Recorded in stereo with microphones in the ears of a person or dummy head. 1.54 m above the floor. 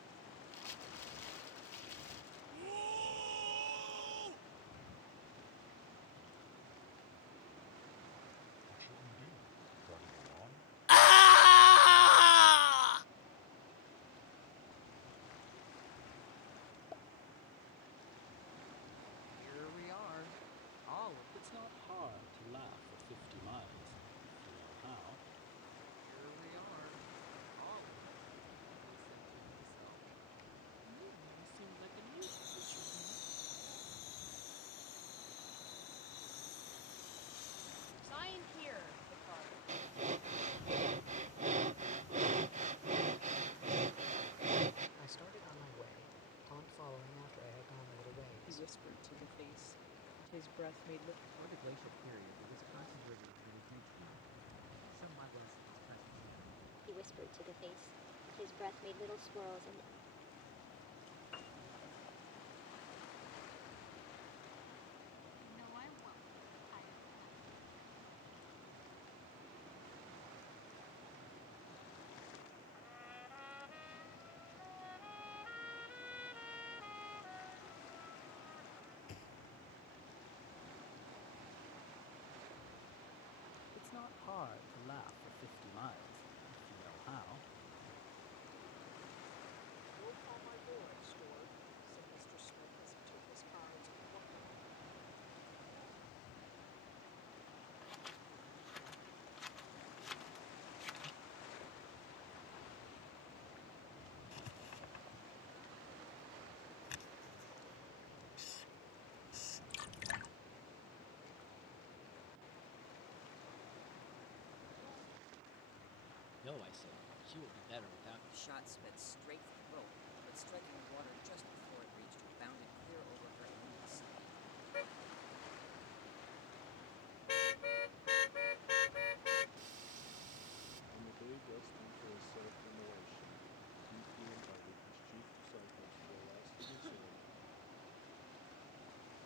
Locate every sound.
0.5 s crumpling: 15° left (ahead or behind)
2.5 s a scream: 70° right (ahead or behind)
8.7 s a man speaking: 10° right (ahead or behind)
10.9 s a scream: 60° left (ahead or behind)
16.9 s a pop: 10° left (ahead or behind)
19.4 s a woman speaking: 75° left (ahead or behind)
21.3 s a man speaking: 35° right (ahead or behind)
26.0 s a woman speaking: 50° right (ahead or behind)
30.9 s a woman speaking: 70° right (ahead or behind)
32.2 s laughter: 60° left (ahead or behind)
38.0 s a woman speaking: 10° left (ahead or behind)
39.7 s breathing: 30° right (ahead or behind)
45.0 s a man speaking: 25° left (ahead or behind)
48.5 s a woman speaking: 50° left (ahead or behind)
51.2 s a man speaking: 85° right
56.9 s a woman speaking: 5° right (ahead or behind)
61.3 s a piano: 15° left (ahead or behind)
65.4 s a woman speaking: 80° left
72.7 s a trumpet: 5° right (ahead or behind)
79.1 s a thud: 55° left (ahead or behind)
83.8 s a man speaking: 40° left (ahead or behind)
90.0 s a woman speaking: 55° left (ahead or behind)
97.8 s scissors: 10° left (ahead or behind)
104.3 s writing: 50° left (ahead or behind)
109.7 s dripping: 85° left
116.4 s a man speaking: centre (ahead or behind)
118.3 s a man speaking: 65° left (ahead or behind)
124.7 s a car horn: 50° left (ahead or behind)
129.6 s frying: 50° right (ahead or behind)
130.9 s a man speaking: 60° left (ahead or behind)
136.6 s a cough: 25° right (ahead or behind)